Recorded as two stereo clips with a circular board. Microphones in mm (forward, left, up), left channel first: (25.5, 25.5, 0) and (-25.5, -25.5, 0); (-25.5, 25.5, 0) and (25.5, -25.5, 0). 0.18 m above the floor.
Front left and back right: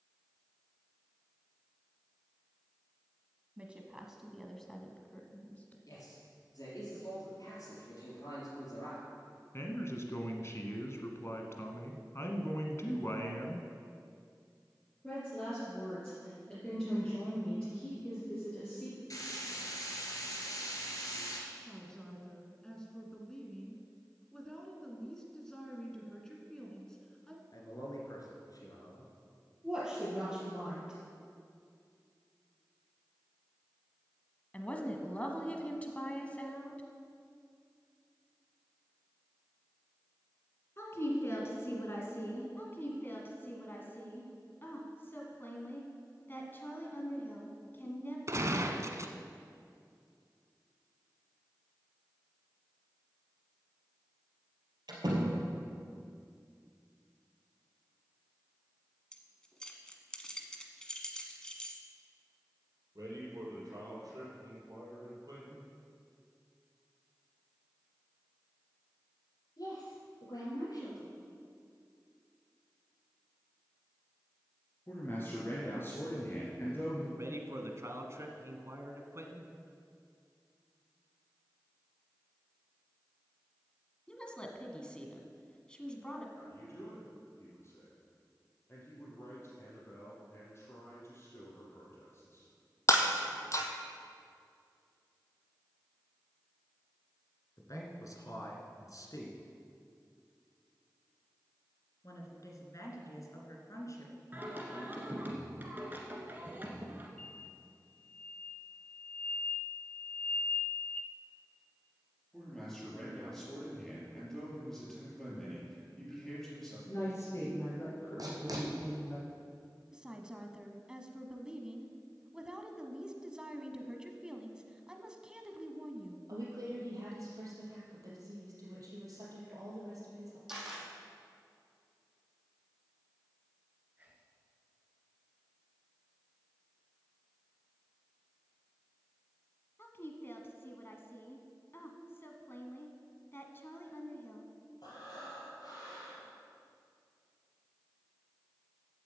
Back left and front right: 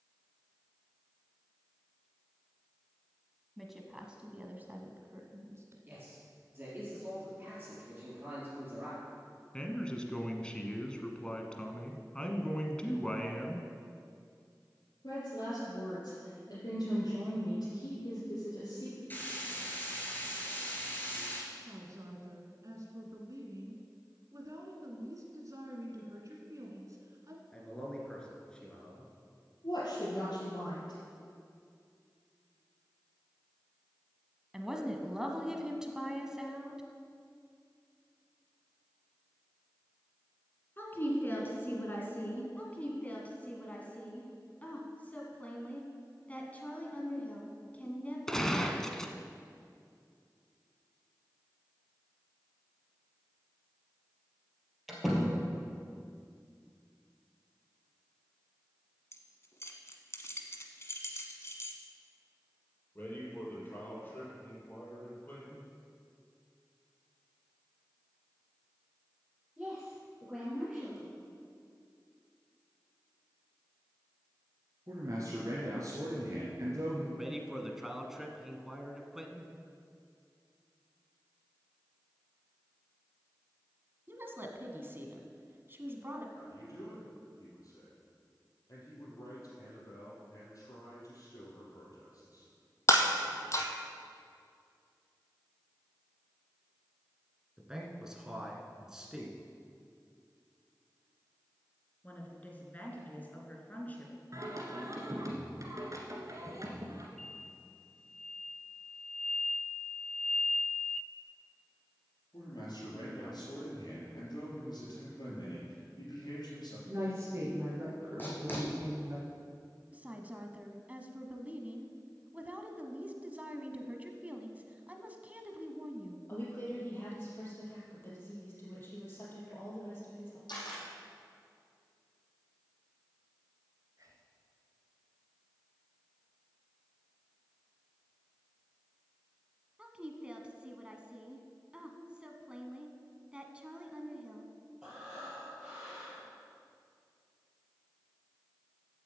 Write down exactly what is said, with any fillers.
Which it passed to the other side of the curtains. Yes, there is a sort of passage which inclines to the right. "Agnes is going, she is," replied Tommy. "I'm going too, I am." Fred's last words had been to enjoin me to keep his visit a secret. "My child, as for believing, without in the least desiring to hurt your feelings, I I am a lowly person, Sheila." What should not you mind? And wasn't it lovely of him to buy us out? How can you fail to see what I see? How can you fail to see what I see? Oh, so plainly, that Charlie Underhill can never "Ready for the trial trip?" inquired Quentin. Yes, the Grand Marshalty. Quartermaster Randall, sword in hand, and though he "Ready for the trial trip?" he inquired of Quentin. You must let Piggy see them. She was brought up. "How do you doing?" he would say. And he would right Annabel and try to still her protests. The bank was high and steep. One of the disadvantages of her friendship Quartermaster Randall, sword in hand, and though he was attended by many, he behaved himself. Nice fate my recruits will be in the... Besides, Arthur, as for believing, without in the least desiring to hurt your feelings, I must candidly warn you. A week later he had his first attack of the disease to which he was subject all the rest of his life. How can you fail to see what I see? Oh, so plainly, that Charlie Underhill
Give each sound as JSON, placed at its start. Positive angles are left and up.
{"t": 3.6, "sound": "a woman speaking", "azimuth_deg": -140, "distance_m": 1.1}
{"t": 5.9, "sound": "a man speaking", "azimuth_deg": 15, "distance_m": 4.0}
{"t": 9.5, "sound": "a man speaking", "azimuth_deg": 65, "distance_m": 1.3}
{"t": 15.0, "sound": "a woman speaking", "azimuth_deg": 120, "distance_m": 4.5}
{"t": 19.1, "sound": "frying", "azimuth_deg": 70, "distance_m": 2.5}
{"t": 21.5, "sound": "a woman speaking", "azimuth_deg": -35, "distance_m": 1.7}
{"t": 27.5, "sound": "a man speaking", "azimuth_deg": 55, "distance_m": 2.5}
{"t": 29.6, "sound": "a woman speaking", "azimuth_deg": 145, "distance_m": 4.0}
{"t": 34.5, "sound": "a woman speaking", "azimuth_deg": 20, "distance_m": 1.0}
{"t": 40.8, "sound": "a woman speaking", "azimuth_deg": 85, "distance_m": 2.5}
{"t": 42.6, "sound": "a woman speaking", "azimuth_deg": 80, "distance_m": 2.0}
{"t": 48.3, "sound": "a gunshot", "azimuth_deg": -145, "distance_m": 0.9}
{"t": 54.9, "sound": "a door slam", "azimuth_deg": -135, "distance_m": 2.5}
{"t": 59.1, "sound": "keys jangling", "azimuth_deg": 120, "distance_m": 1.2}
{"t": 63.0, "sound": "a man speaking", "azimuth_deg": -165, "distance_m": 5.0}
{"t": 69.6, "sound": "a woman speaking", "azimuth_deg": 40, "distance_m": 4.0}
{"t": 74.9, "sound": "a man speaking", "azimuth_deg": -5, "distance_m": 2.5}
{"t": 77.2, "sound": "a man speaking", "azimuth_deg": -130, "distance_m": 1.4}
{"t": 84.1, "sound": "a woman speaking", "azimuth_deg": -20, "distance_m": 1.4}
{"t": 86.3, "sound": "a man speaking", "azimuth_deg": 95, "distance_m": 4.5}
{"t": 92.9, "sound": "breaking glass", "azimuth_deg": 90, "distance_m": 1.3}
{"t": 97.6, "sound": "a man speaking", "azimuth_deg": 35, "distance_m": 2.0}
{"t": 102.0, "sound": "a woman speaking", "azimuth_deg": 70, "distance_m": 2.0}
{"t": 104.3, "sound": "singing", "azimuth_deg": -75, "distance_m": 1.7}
{"t": 107.2, "sound": "an explosion", "azimuth_deg": 60, "distance_m": 0.5}
{"t": 112.3, "sound": "a man speaking", "azimuth_deg": 125, "distance_m": 5.0}
{"t": 116.9, "sound": "a woman speaking", "azimuth_deg": 10, "distance_m": 3.0}
{"t": 118.2, "sound": "writing", "azimuth_deg": -165, "distance_m": 2.5}
{"t": 119.9, "sound": "a woman speaking", "azimuth_deg": -75, "distance_m": 1.0}
{"t": 126.3, "sound": "a woman speaking", "azimuth_deg": -170, "distance_m": 4.5}
{"t": 130.5, "sound": "a camera shutter", "azimuth_deg": 140, "distance_m": 4.0}
{"t": 134.0, "sound": "whispering", "azimuth_deg": -70, "distance_m": 2.0}
{"t": 139.8, "sound": "a woman speaking", "azimuth_deg": 20, "distance_m": 1.3}
{"t": 144.8, "sound": "breathing", "azimuth_deg": 35, "distance_m": 4.5}